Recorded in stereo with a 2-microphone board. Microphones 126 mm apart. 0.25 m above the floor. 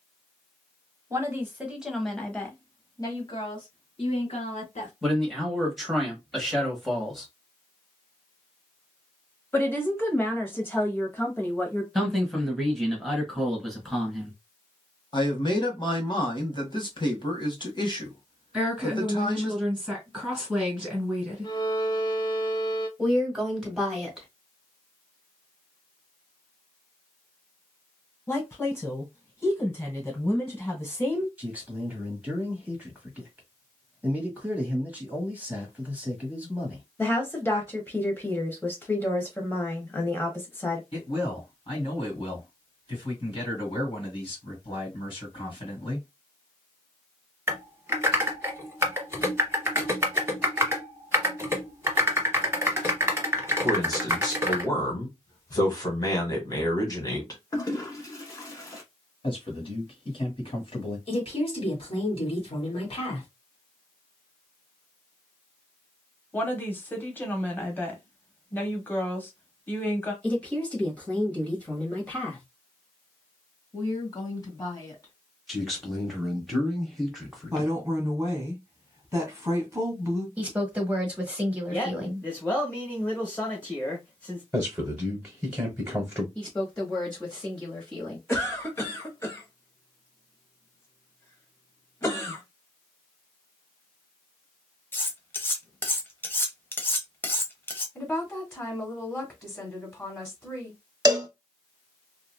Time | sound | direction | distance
1.1 | a woman speaking | 25° right (ahead or behind) | 1.2 m
5.0 | a man speaking | centre (ahead or behind) | 1.1 m
9.5 | a woman speaking | 15° left (ahead or behind) | 1.0 m
11.9 | a man speaking | 5° left (ahead or behind) | 1.7 m
15.1 | a man speaking | 40° left (ahead or behind) | 1.2 m
18.5 | a woman speaking | centre (ahead or behind) | 2.0 m
21.4 | a violin | 35° left (ahead or behind) | 0.7 m
23.0 | a woman speaking | centre (ahead or behind) | 1.8 m
28.3 | a woman speaking | 20° left (ahead or behind) | 2.0 m
31.4 | a man speaking | 10° right (ahead or behind) | 1.5 m
37.0 | a woman speaking | 15° left (ahead or behind) | 0.9 m
40.9 | a man speaking | 45° left (ahead or behind) | 2 m
47.5 | typing on a keyboard | 20° right (ahead or behind) | 0.8 m
53.6 | a man speaking | 30° left (ahead or behind) | 1.4 m
57.5 | a toilet flushing | 30° left (ahead or behind) | 1.0 m
59.2 | a man speaking | 45° left (ahead or behind) | 1.9 m
61.1 | a woman speaking | 50° left (ahead or behind) | 1.8 m
66.3 | a woman speaking | 15° left (ahead or behind) | 1.1 m
70.2 | a woman speaking | 10° left (ahead or behind) | 1.2 m
73.7 | a woman speaking | 30° left (ahead or behind) | 1.8 m
75.5 | a man speaking | centre (ahead or behind) | 1.0 m
77.5 | a woman speaking | 15° right (ahead or behind) | 1.3 m
80.4 | a woman speaking | 10° right (ahead or behind) | 1.2 m
81.7 | a man speaking | 15° left (ahead or behind) | 1.4 m
84.5 | a man speaking | 10° right (ahead or behind) | 1.0 m
86.3 | a woman speaking | 10° left (ahead or behind) | 1.3 m
88.3 | a cough | 20° left (ahead or behind) | 1.3 m
94.9 | cutlery clinking | 15° left (ahead or behind) | 0.7 m
98.0 | a woman speaking | 15° left (ahead or behind) | 1.5 m
101.0 | a cowbell | 30° right (ahead or behind) | 0.5 m